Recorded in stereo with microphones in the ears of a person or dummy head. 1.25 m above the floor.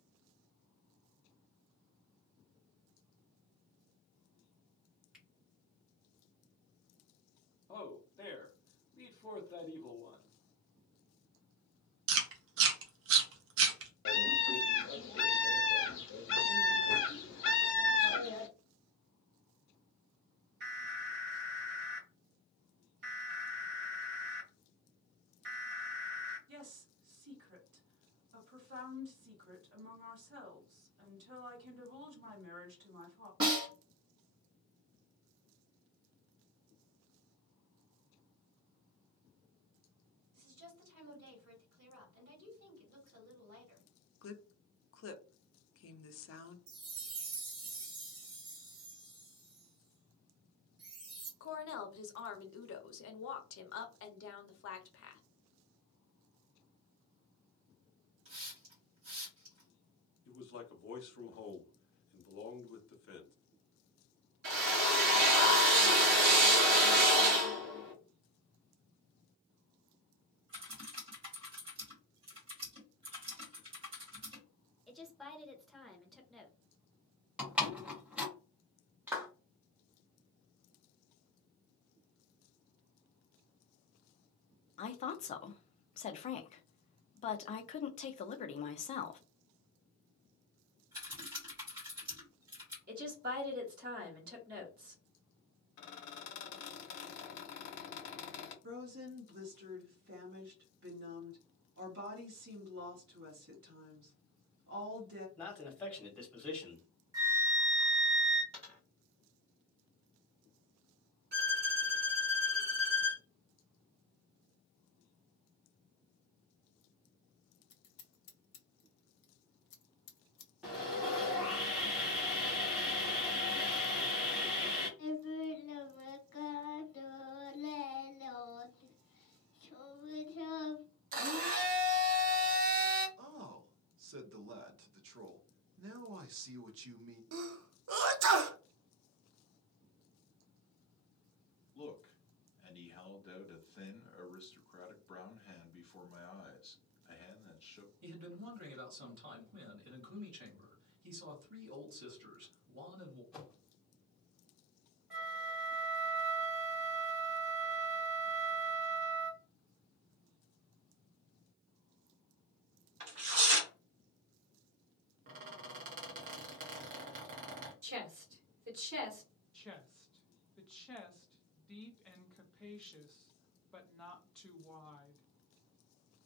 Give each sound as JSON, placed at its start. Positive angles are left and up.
{"t": 5.1, "sound": "a finger snap", "side_deg": -10, "distance_m": 1.2}
{"t": 7.7, "sound": "a man speaking", "side_deg": 10, "distance_m": 0.7}
{"t": 12.1, "sound": "chewing", "side_deg": -65, "distance_m": 0.7}
{"t": 14.1, "sound": "a scream", "side_deg": 60, "distance_m": 0.9}
{"t": 20.6, "sound": "an alarm", "side_deg": -65, "distance_m": 1.5}
{"t": 26.5, "sound": "a woman speaking", "side_deg": -70, "distance_m": 1.6}
{"t": 33.4, "sound": "a snare drum", "side_deg": -20, "distance_m": 1.0}
{"t": 40.3, "sound": "a woman speaking", "side_deg": -65, "distance_m": 1.6}
{"t": 44.2, "sound": "a woman speaking", "side_deg": 65, "distance_m": 0.7}
{"t": 46.7, "sound": "a chime", "side_deg": -55, "distance_m": 1.7}
{"t": 51.4, "sound": "a woman speaking", "side_deg": 70, "distance_m": 0.8}
{"t": 58.2, "sound": "a hiss", "side_deg": -40, "distance_m": 1.5}
{"t": 60.2, "sound": "a man speaking", "side_deg": 65, "distance_m": 0.9}
{"t": 64.4, "sound": "a drill", "side_deg": -55, "distance_m": 1.0}
{"t": 70.5, "sound": "typing on a keyboard", "side_deg": -40, "distance_m": 1.4}
{"t": 74.9, "sound": "a woman speaking", "side_deg": 10, "distance_m": 0.6}
{"t": 77.4, "sound": "a door slam", "side_deg": -15, "distance_m": 0.8}
{"t": 79.1, "sound": "a clap", "side_deg": -20, "distance_m": 0.9}
{"t": 84.8, "sound": "a woman speaking", "side_deg": 30, "distance_m": 0.5}
{"t": 90.9, "sound": "typing on a keyboard", "side_deg": -25, "distance_m": 1.2}
{"t": 92.9, "sound": "a woman speaking", "side_deg": -40, "distance_m": 1.1}
{"t": 95.8, "sound": "a squeak", "side_deg": 60, "distance_m": 0.9}
{"t": 98.6, "sound": "a woman speaking", "side_deg": -70, "distance_m": 1.6}
{"t": 105.4, "sound": "a man speaking", "side_deg": 0, "distance_m": 1.5}
{"t": 107.1, "sound": "a flute", "side_deg": -20, "distance_m": 0.5}
{"t": 108.5, "sound": "a dropped coin", "side_deg": -35, "distance_m": 1.5}
{"t": 111.3, "sound": "a violin", "side_deg": -55, "distance_m": 1.1}
{"t": 117.7, "sound": "scissors", "side_deg": 60, "distance_m": 0.6}
{"t": 120.6, "sound": "sawing", "side_deg": -15, "distance_m": 1.4}
{"t": 125.0, "sound": "singing", "side_deg": 55, "distance_m": 1.2}
{"t": 131.1, "sound": "a blender", "side_deg": -35, "distance_m": 0.7}
{"t": 133.2, "sound": "a man speaking", "side_deg": -65, "distance_m": 0.5}
{"t": 137.3, "sound": "a sneeze", "side_deg": -80, "distance_m": 0.5}
{"t": 141.8, "sound": "a man speaking", "side_deg": 25, "distance_m": 1.1}
{"t": 148.0, "sound": "a man speaking", "side_deg": -70, "distance_m": 1.6}
{"t": 153.3, "sound": "a whoosh", "side_deg": -5, "distance_m": 1.1}
{"t": 155.1, "sound": "a flute", "side_deg": -5, "distance_m": 1.2}
{"t": 163.0, "sound": "tearing paper", "side_deg": -30, "distance_m": 1.1}
{"t": 165.3, "sound": "a squeak", "side_deg": -40, "distance_m": 0.6}
{"t": 167.8, "sound": "a woman speaking", "side_deg": -60, "distance_m": 1.4}
{"t": 169.5, "sound": "a woman speaking", "side_deg": -5, "distance_m": 0.7}